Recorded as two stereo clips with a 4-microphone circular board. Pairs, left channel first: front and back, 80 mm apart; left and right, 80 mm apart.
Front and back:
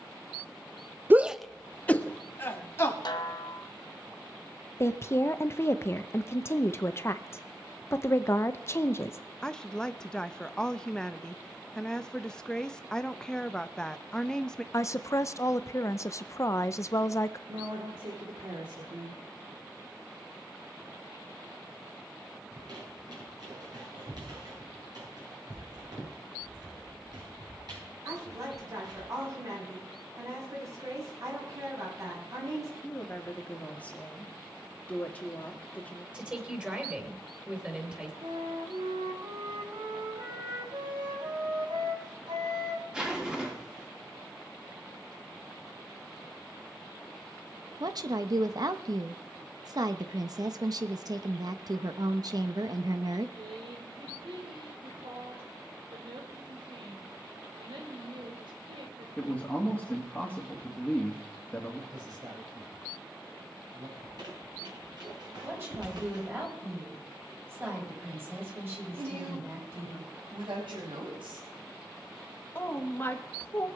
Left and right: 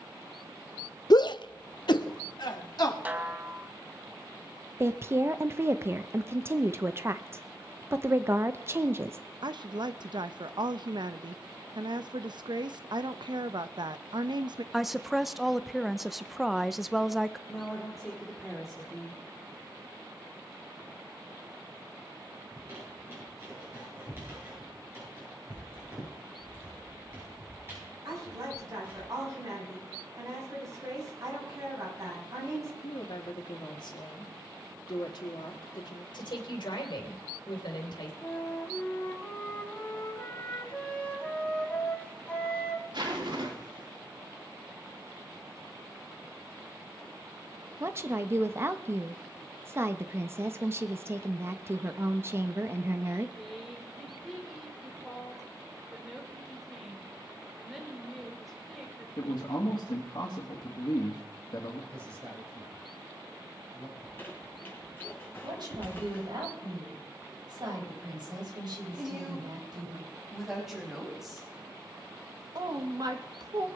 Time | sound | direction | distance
1.1 | a shout | 120° left | 0.5 m
3.0 | a snare drum | 20° right | 0.9 m
4.8 | a woman speaking | 45° right | 0.8 m
9.4 | a woman speaking | 80° right | 0.7 m
14.7 | a woman speaking | 5° right | 0.6 m
17.5 | a woman speaking | straight behind | 2.5 m
22.5 | a squeak | 150° right | 8.5 m
28.1 | a woman speaking | 135° right | 8 m
32.8 | a woman speaking | 70° left | 2.5 m
36.1 | a woman speaking | 105° left | 3.5 m
38.2 | a flute | 165° left | 2.5 m
42.9 | a zipper | 100° right | 2.5 m
47.8 | a woman speaking | 145° right | 1.0 m
53.4 | a woman speaking | straight behind | 4 m
59.2 | a man speaking | 80° left | 2.5 m
61.9 | a man speaking | 150° right | 7 m
64.0 | a squeak | 155° left | 5 m
65.4 | a woman speaking | 115° right | 5.5 m
69.0 | a woman speaking | 175° right | 5.5 m
72.5 | a woman speaking | 60° right | 1.4 m